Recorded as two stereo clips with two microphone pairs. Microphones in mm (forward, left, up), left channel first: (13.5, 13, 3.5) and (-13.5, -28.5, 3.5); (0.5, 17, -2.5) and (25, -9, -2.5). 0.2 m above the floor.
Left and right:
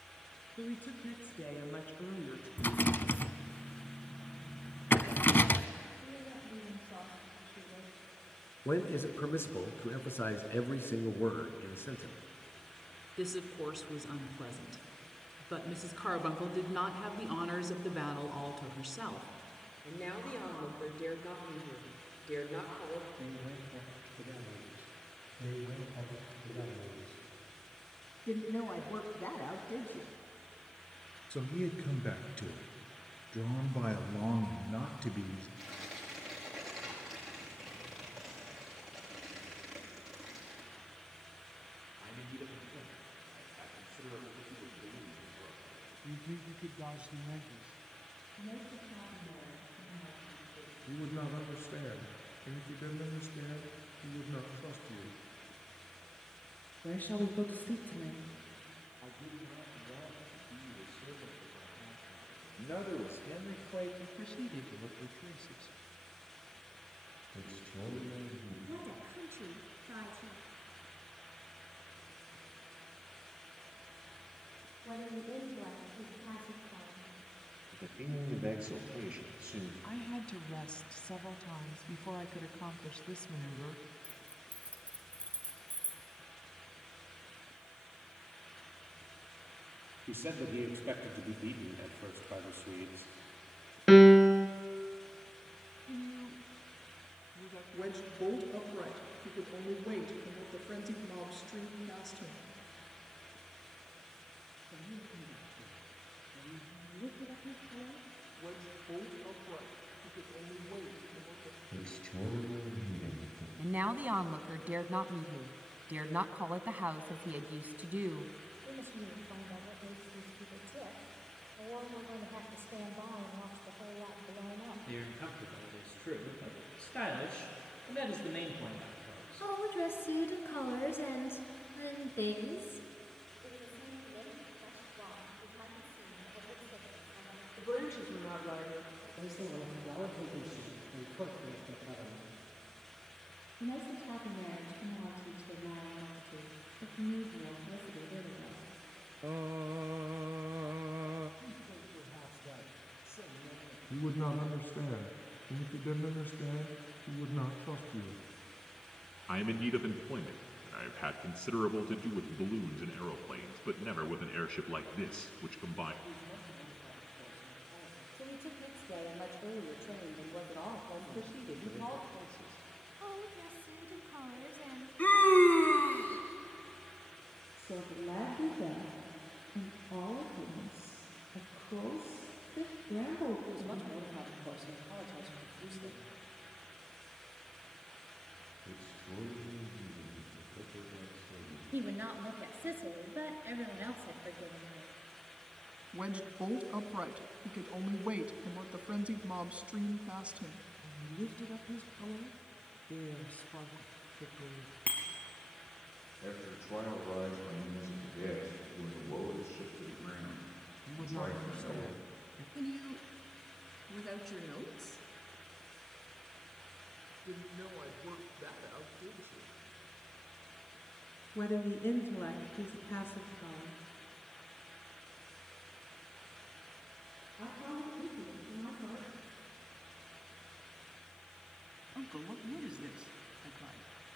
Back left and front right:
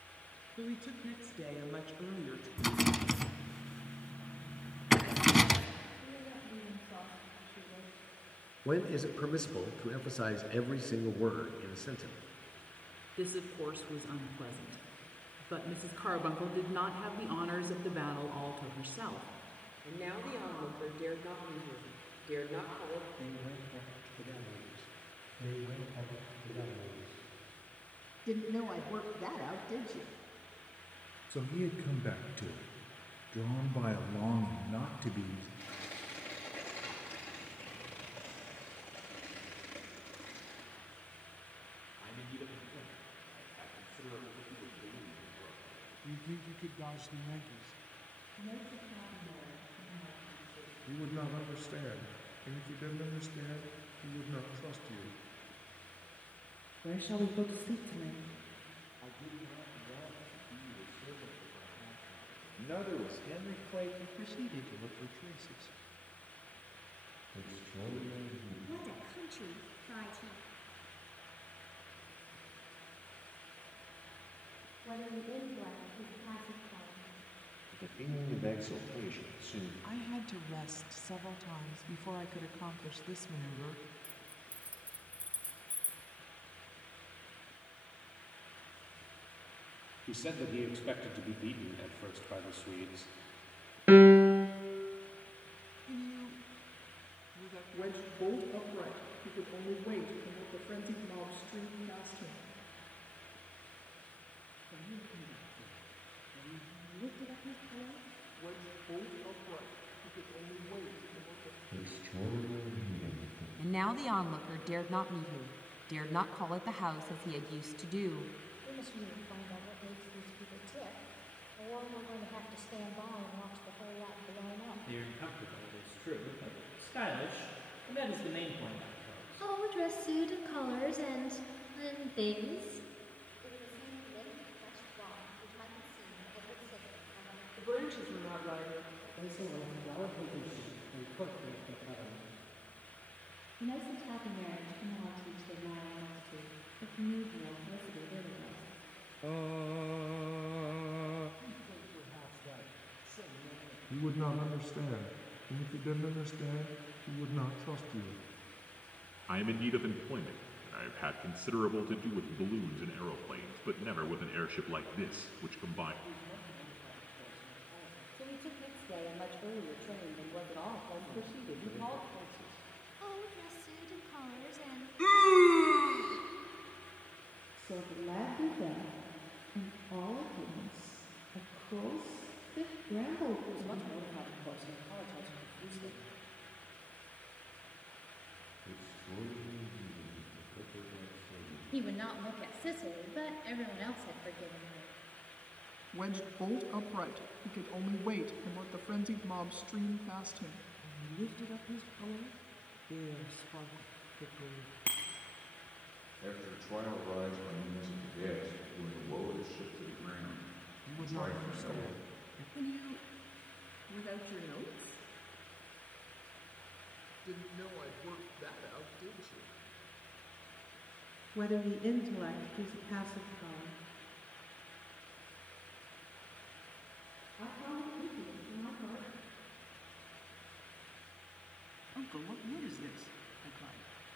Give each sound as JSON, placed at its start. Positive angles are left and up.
{"t": 0.6, "sound": "a woman speaking", "azimuth_deg": 10, "distance_m": 3.0}
{"t": 2.6, "sound": "a rattle", "azimuth_deg": 50, "distance_m": 0.7}
{"t": 6.0, "sound": "a woman speaking", "azimuth_deg": 115, "distance_m": 5.0}
{"t": 8.7, "sound": "a man speaking", "azimuth_deg": 70, "distance_m": 2.0}
{"t": 13.2, "sound": "a woman speaking", "azimuth_deg": -30, "distance_m": 2.0}
{"t": 19.8, "sound": "a woman speaking", "azimuth_deg": 0, "distance_m": 4.0}
{"t": 23.2, "sound": "a man speaking", "azimuth_deg": -170, "distance_m": 4.0}
{"t": 25.4, "sound": "a man speaking", "azimuth_deg": 5, "distance_m": 7.0}
{"t": 28.3, "sound": "a woman speaking", "azimuth_deg": 65, "distance_m": 1.5}
{"t": 31.3, "sound": "a man speaking", "azimuth_deg": 125, "distance_m": 2.5}
{"t": 35.6, "sound": "tearing paper", "azimuth_deg": 150, "distance_m": 8.5}
{"t": 42.0, "sound": "a man speaking", "azimuth_deg": 160, "distance_m": 4.0}
{"t": 46.0, "sound": "a man speaking", "azimuth_deg": -115, "distance_m": 1.1}
{"t": 48.4, "sound": "a woman speaking", "azimuth_deg": 25, "distance_m": 9.5}
{"t": 50.9, "sound": "a man speaking", "azimuth_deg": 50, "distance_m": 2.5}
{"t": 56.8, "sound": "a woman speaking", "azimuth_deg": 105, "distance_m": 3.0}
{"t": 59.0, "sound": "a man speaking", "azimuth_deg": 140, "distance_m": 6.0}
{"t": 62.6, "sound": "a man speaking", "azimuth_deg": 80, "distance_m": 3.0}
{"t": 64.0, "sound": "a man speaking", "azimuth_deg": 95, "distance_m": 1.2}
{"t": 67.3, "sound": "a man speaking", "azimuth_deg": 0, "distance_m": 4.5}
{"t": 68.7, "sound": "a woman speaking", "azimuth_deg": -140, "distance_m": 3.0}
{"t": 74.8, "sound": "a woman speaking", "azimuth_deg": 100, "distance_m": 9.0}
{"t": 77.7, "sound": "a man speaking", "azimuth_deg": 170, "distance_m": 4.5}
{"t": 79.8, "sound": "a woman speaking", "azimuth_deg": 95, "distance_m": 1.0}
{"t": 84.0, "sound": "keys jangling", "azimuth_deg": 0, "distance_m": 1.8}
{"t": 90.1, "sound": "a man speaking", "azimuth_deg": -165, "distance_m": 3.5}
{"t": 93.9, "sound": "a piano", "azimuth_deg": -35, "distance_m": 0.8}
{"t": 95.9, "sound": "a woman speaking", "azimuth_deg": 50, "distance_m": 1.9}
{"t": 97.7, "sound": "a woman speaking", "azimuth_deg": 145, "distance_m": 3.0}
{"t": 104.7, "sound": "a man speaking", "azimuth_deg": -5, "distance_m": 2.5}
{"t": 106.7, "sound": "a woman speaking", "azimuth_deg": 50, "distance_m": 3.0}
{"t": 108.4, "sound": "a woman speaking", "azimuth_deg": 140, "distance_m": 5.5}
{"t": 111.7, "sound": "a man speaking", "azimuth_deg": -5, "distance_m": 4.0}
{"t": 113.6, "sound": "a woman speaking", "azimuth_deg": -120, "distance_m": 1.2}
{"t": 118.7, "sound": "a woman speaking", "azimuth_deg": -165, "distance_m": 5.5}
{"t": 124.9, "sound": "a man speaking", "azimuth_deg": 125, "distance_m": 4.0}
{"t": 129.4, "sound": "a woman speaking", "azimuth_deg": 75, "distance_m": 3.0}
{"t": 133.4, "sound": "a woman speaking", "azimuth_deg": -175, "distance_m": 7.0}
{"t": 137.6, "sound": "a woman speaking", "azimuth_deg": 35, "distance_m": 6.5}
{"t": 139.2, "sound": "a man speaking", "azimuth_deg": 150, "distance_m": 6.5}
{"t": 143.6, "sound": "a woman speaking", "azimuth_deg": 65, "distance_m": 4.0}
{"t": 149.2, "sound": "singing", "azimuth_deg": -150, "distance_m": 0.8}
{"t": 151.4, "sound": "a man speaking", "azimuth_deg": 70, "distance_m": 5.0}
{"t": 153.9, "sound": "a man speaking", "azimuth_deg": 65, "distance_m": 1.4}
{"t": 159.3, "sound": "a man speaking", "azimuth_deg": -10, "distance_m": 1.6}
{"t": 166.0, "sound": "a woman speaking", "azimuth_deg": 15, "distance_m": 7.5}
{"t": 168.2, "sound": "a woman speaking", "azimuth_deg": 85, "distance_m": 4.5}
{"t": 171.0, "sound": "a man speaking", "azimuth_deg": 130, "distance_m": 4.5}
{"t": 173.0, "sound": "a woman speaking", "azimuth_deg": -140, "distance_m": 1.5}
{"t": 175.0, "sound": "a scream", "azimuth_deg": 80, "distance_m": 1.4}
{"t": 177.6, "sound": "a woman speaking", "azimuth_deg": 70, "distance_m": 3.0}
{"t": 183.5, "sound": "a woman speaking", "azimuth_deg": 155, "distance_m": 8.0}
{"t": 188.7, "sound": "a man speaking", "azimuth_deg": 120, "distance_m": 6.0}
{"t": 191.7, "sound": "a woman speaking", "azimuth_deg": -165, "distance_m": 3.5}
{"t": 195.9, "sound": "a woman speaking", "azimuth_deg": -75, "distance_m": 1.3}
{"t": 200.8, "sound": "a woman speaking", "azimuth_deg": 105, "distance_m": 1.7}
{"t": 204.9, "sound": "a bicycle bell", "azimuth_deg": 110, "distance_m": 3.0}
{"t": 206.2, "sound": "a man speaking", "azimuth_deg": 35, "distance_m": 7.5}
{"t": 210.9, "sound": "a man speaking", "azimuth_deg": 90, "distance_m": 1.2}
{"t": 212.6, "sound": "a woman speaking", "azimuth_deg": 140, "distance_m": 2.5}
{"t": 217.2, "sound": "a woman speaking", "azimuth_deg": -115, "distance_m": 1.9}
{"t": 221.3, "sound": "a woman speaking", "azimuth_deg": 80, "distance_m": 3.0}
{"t": 227.4, "sound": "a woman speaking", "azimuth_deg": 115, "distance_m": 5.0}
{"t": 231.9, "sound": "a man speaking", "azimuth_deg": -85, "distance_m": 1.7}